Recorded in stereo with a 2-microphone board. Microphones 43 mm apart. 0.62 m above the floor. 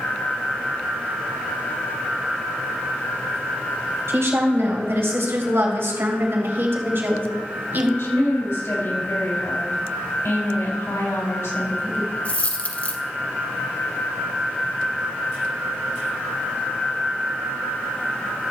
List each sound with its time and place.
4.1 s a woman speaking: 75° right (ahead or behind), 3.5 m; by 7.9 s 50° right (ahead or behind), 3 m
8.0 s a woman speaking: 70° left (ahead or behind), 3.5 m
12.2 s a dropped coin: 35° left (ahead or behind), 1.3 m